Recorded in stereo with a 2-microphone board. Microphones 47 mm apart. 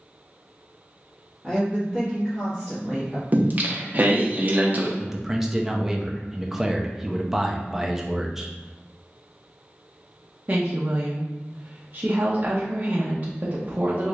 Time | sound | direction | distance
1.4 | a woman speaking | 15° left (ahead or behind) | 1.4 m
3.3 | singing | 40° right (ahead or behind) | 0.6 m
5.0 | a man speaking | 10° right (ahead or behind) | 0.5 m
10.5 | a woman speaking | 35° right (ahead or behind) | 0.7 m